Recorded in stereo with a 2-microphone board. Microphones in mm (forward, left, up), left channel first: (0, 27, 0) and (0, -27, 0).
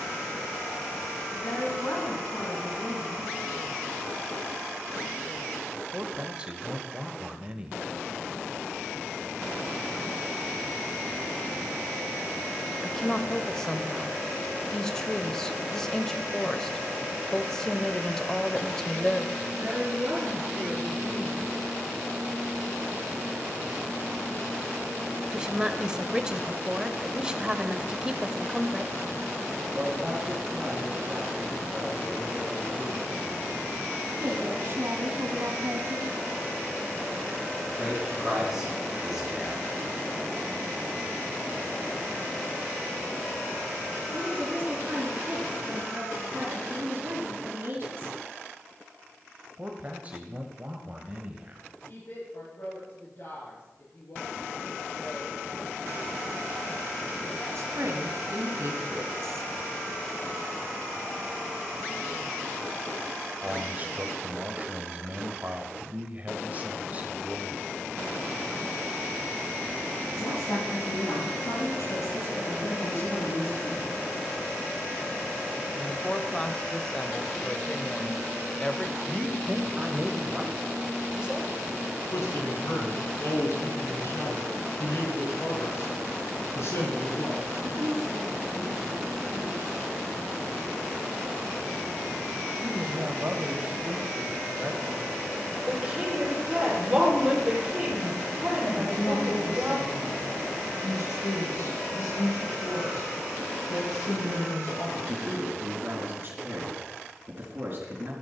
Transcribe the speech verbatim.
What boxes have Wi-Fi in any? I cannot help it somehow. These trees, this ancient forest, both seem made against all that makes me live. We shall not be so rich as before, but we shall have enough to keep us in comfort. What about your pride that you proud of your illusion? Peter snarled over our heads. Let us try some of this camp. Where did this old time pick from private party to leave room for natives? Poor Patsy won't want one anyhow. Keep it or throw it to the dogs if you won't keep it very long. Spring in Big Woods. On struck the Martians, men piled three heavy sacks of wood. Sechs Sachen Thymian, zwei Textes von Pennsylvania. When the four classes assembled Thursday morning, every "You think I may be right?" she said. Twisting and turning, always keeping in the shadows, he made good progress. The symbol was locked. We would have others worship directly. The king is dead! Long live the king! Heaven has spoken for Southpaw. These trees, this ancient forest, both seem made against all. He feared he was always destroyed, but the forest could not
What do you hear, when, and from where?
1.4 s a woman speaking: 55° left (ahead or behind), 3 m; by 3.3 s 45° left (ahead or behind), 5 m
5.9 s a man speaking: 20° right (ahead or behind), 1.3 m
12.8 s a woman speaking: 10° left (ahead or behind), 0.9 m
19.5 s a woman speaking: 20° right (ahead or behind), 5 m
25.3 s a woman speaking: 15° right (ahead or behind), 0.9 m
29.6 s a man speaking: 10° right (ahead or behind), 4 m
34.2 s a woman speaking: 55° right (ahead or behind), 2.5 m
37.8 s a man speaking: 10° right (ahead or behind), 6.5 m
44.1 s a woman speaking: 45° right (ahead or behind), 4 m
49.6 s a man speaking: 25° right (ahead or behind), 1.4 m
51.8 s a woman speaking: 60° left (ahead or behind), 7 m
57.5 s a woman speaking: 60° right (ahead or behind), 2.5 m
63.4 s a man speaking: 30° right (ahead or behind), 1.4 m
70.1 s a woman speaking: 80° left, 9.5 m
75.8 s a woman speaking: 15° left (ahead or behind), 1.0 m
79.1 s a man speaking: 20° right (ahead or behind), 1.2 m
82.1 s a man speaking: 60° left (ahead or behind), 4.5 m
87.6 s a woman speaking: 65° right (ahead or behind), 3 m
92.6 s a man speaking: 45° right (ahead or behind), 1.6 m
95.7 s a woman speaking: 20° right (ahead or behind), 7 m
98.8 s a woman speaking: 80° left, 8 m
105.0 s a man speaking: 40° right (ahead or behind), 4 m